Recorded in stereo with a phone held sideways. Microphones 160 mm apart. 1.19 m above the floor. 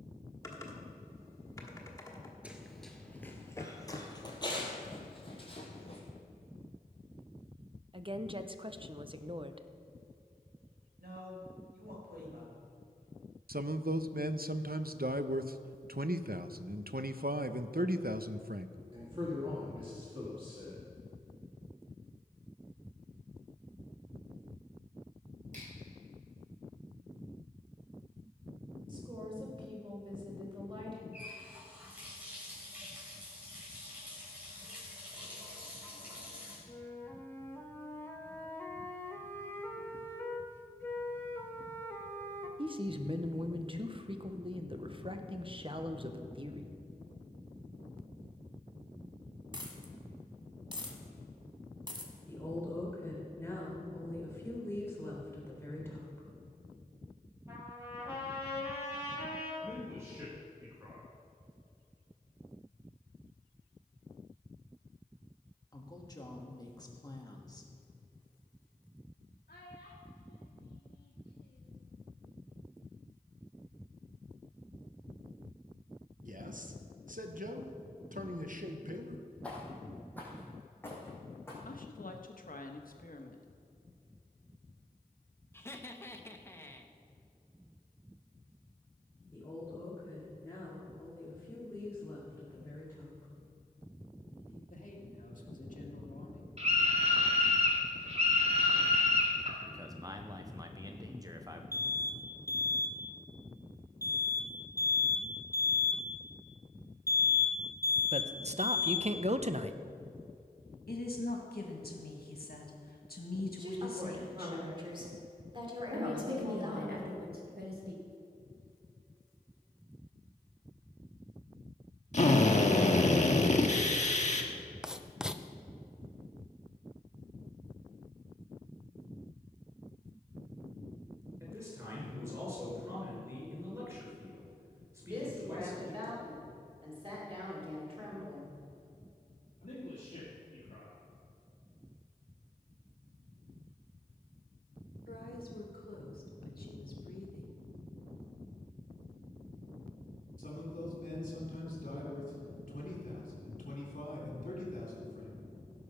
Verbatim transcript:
Again, Jed's question was ignored. No, you won't play that. Some of those men sometimes die worth twenty thousand and twenty-five and thirty thousand francs. And further on, Missus Phillips said, scores of people visited the lighthouse. He sees men and women too frequently in the refracting shallows of theory. The old oak had now only a few leaves left at the very top. Move the ship, he cried. Uncle John makes plans. Yes, said Joe, turning a shade paler. I should like to try an experiment. The old oak had now only a few leaves left at the very top. The Hayden house was a general warning. Because my life might be in danger if I... But stop, you can't go tonight. It is not given to me, he said, to me to witness it. That your arrow makes me lie at the moment. Let us speak. At this time, he was also prominently in the lecture field. This he grabbed a fountain and sat down again, trembling. An English ship, he cried. Her eyes were closed, but she was breathing. Some of those men sometimes die worth twenty thousand and twenty-five and thirty thousand francs.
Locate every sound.
0.4 s typing on a keyboard: 20° left (ahead or behind), 1.6 m
2.4 s running footsteps: 10° right (ahead or behind), 1.2 m; by 6.0 s 35° left (ahead or behind), 3 m
7.9 s a woman speaking: 35° right (ahead or behind), 0.6 m
11.0 s a man speaking: 80° right, 4 m
13.5 s a man speaking: 70° right (ahead or behind), 0.6 m
18.9 s a man speaking: 30° right (ahead or behind), 1.7 m
25.5 s a finger snap: 55° right (ahead or behind), 5 m
28.9 s a woman speaking: 30° right (ahead or behind), 3.5 m
31.1 s a running tap: 10° right (ahead or behind), 4.5 m
36.7 s a flute: 15° left (ahead or behind), 1.0 m
42.6 s a man speaking: 35° right (ahead or behind), 0.9 m
49.5 s a dropped coin: 30° right (ahead or behind), 1.6 m
52.3 s a woman speaking: 15° left (ahead or behind), 4 m
57.5 s a trumpet: 15° right (ahead or behind), 5 m
59.6 s a man speaking: 20° right (ahead or behind), 2 m
65.7 s a woman speaking: 25° left (ahead or behind), 1.5 m
69.5 s a child speaking: 75° left (ahead or behind), 1.5 m
76.2 s a man speaking: 55° right (ahead or behind), 1.1 m
79.4 s footsteps: 5° left (ahead or behind), 2.5 m; by 81.5 s 15° left (ahead or behind), 4 m
81.7 s a woman speaking: 60° left (ahead or behind), 1.1 m
85.5 s laughter: 15° left (ahead or behind), 1.0 m
89.3 s a woman speaking: 15° left (ahead or behind), 2.5 m
94.7 s a man speaking: 55° left (ahead or behind), 2 m
96.6 s a scream: 45° right (ahead or behind), 2.5 m
99.7 s a man speaking: 25° right (ahead or behind), 0.7 m
101.7 s an alarm: 20° left (ahead or behind), 0.8 m
108.1 s a man speaking: 45° right (ahead or behind), 0.6 m
110.9 s a woman speaking: 75° left (ahead or behind), 1.9 m
113.6 s a woman speaking: 30° right (ahead or behind), 3 m
115.9 s a woman speaking: 75° right (ahead or behind), 1.6 m
122.1 s a drill: 45° left (ahead or behind), 1.1 m
124.8 s writing: 5° right (ahead or behind), 0.5 m
131.4 s a man speaking: 20° right (ahead or behind), 5 m
135.1 s a woman speaking: 35° right (ahead or behind), 3 m
139.6 s a man speaking: 50° left (ahead or behind), 2.5 m
145.1 s a woman speaking: 70° left (ahead or behind), 2.0 m
150.4 s a man speaking: 60° left (ahead or behind), 3.5 m